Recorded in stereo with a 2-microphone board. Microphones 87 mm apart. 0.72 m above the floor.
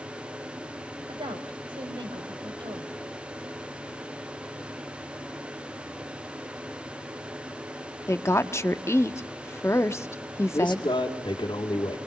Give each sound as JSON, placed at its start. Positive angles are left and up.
{"t": 1.1, "sound": "a woman speaking", "side_deg": -70, "distance_m": 3.0}
{"t": 8.1, "sound": "a woman speaking", "side_deg": 30, "distance_m": 0.9}
{"t": 10.5, "sound": "a man speaking", "side_deg": 70, "distance_m": 2.0}